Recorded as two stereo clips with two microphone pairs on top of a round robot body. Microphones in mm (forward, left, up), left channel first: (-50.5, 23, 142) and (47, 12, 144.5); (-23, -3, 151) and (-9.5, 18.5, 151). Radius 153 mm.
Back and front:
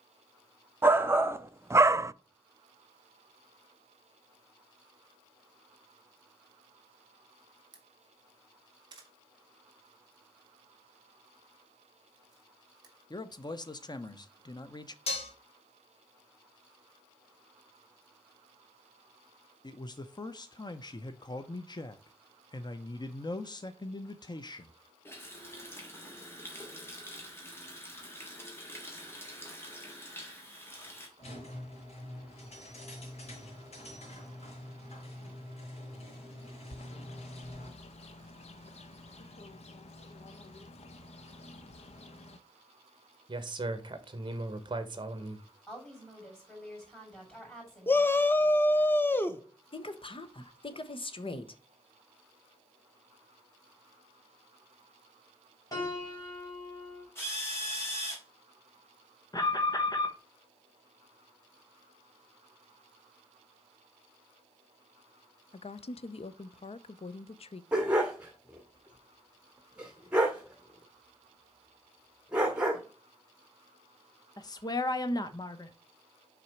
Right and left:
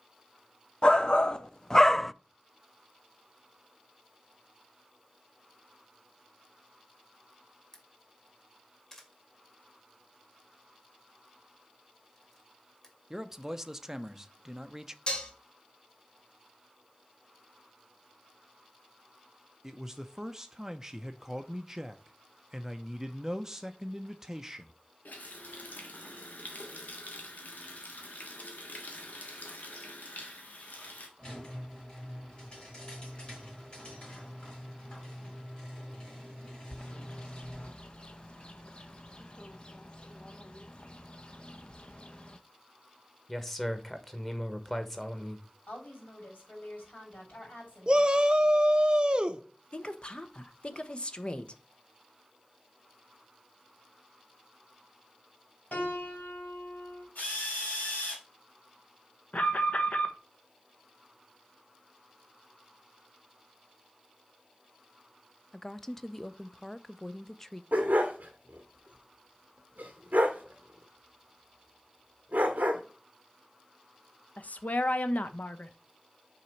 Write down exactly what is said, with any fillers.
Europe's voiceless tremors do not reach. It was the first time she had called me Jack, and I needed no second invitation. Yes, sir, Captain Nemo replied solemnly. All these motives for Lear's conduct are absent. Woo! Think of Papa. Think of his strait. I got into the open park, avoiding the tree. I swear I am not, Margaret.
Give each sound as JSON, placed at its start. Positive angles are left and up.
{"t": 0.8, "sound": "a shout", "azimuth_deg": -75, "distance_m": 1.0}
{"t": 7.7, "sound": "a camera shutter", "azimuth_deg": -55, "distance_m": 1.9}
{"t": 13.1, "sound": "a man speaking", "azimuth_deg": 130, "distance_m": 0.8}
{"t": 15.1, "sound": "dishes clattering", "azimuth_deg": -175, "distance_m": 1.5}
{"t": 19.6, "sound": "a man speaking", "azimuth_deg": 130, "distance_m": 0.7}
{"t": 25.1, "sound": "a running tap", "azimuth_deg": -120, "distance_m": 1.5}
{"t": 31.2, "sound": "a squeak", "azimuth_deg": -175, "distance_m": 3.0}
{"t": 36.7, "sound": "a bird", "azimuth_deg": -175, "distance_m": 0.6}
{"t": 43.3, "sound": "a man speaking", "azimuth_deg": -45, "distance_m": 1.3}
{"t": 45.7, "sound": "a woman speaking", "azimuth_deg": -105, "distance_m": 4.0}
{"t": 47.9, "sound": "a shout", "azimuth_deg": 105, "distance_m": 0.7}
{"t": 49.7, "sound": "a woman speaking", "azimuth_deg": -165, "distance_m": 1.1}
{"t": 55.7, "sound": "a piano", "azimuth_deg": -130, "distance_m": 3.0}
{"t": 57.1, "sound": "a drill", "azimuth_deg": -120, "distance_m": 3.5}
{"t": 59.3, "sound": "an alarm", "azimuth_deg": -140, "distance_m": 1.4}
{"t": 65.5, "sound": "a woman speaking", "azimuth_deg": 160, "distance_m": 0.6}
{"t": 67.7, "sound": "a dog barking", "azimuth_deg": 70, "distance_m": 0.6}
{"t": 74.4, "sound": "a woman speaking", "azimuth_deg": -135, "distance_m": 0.7}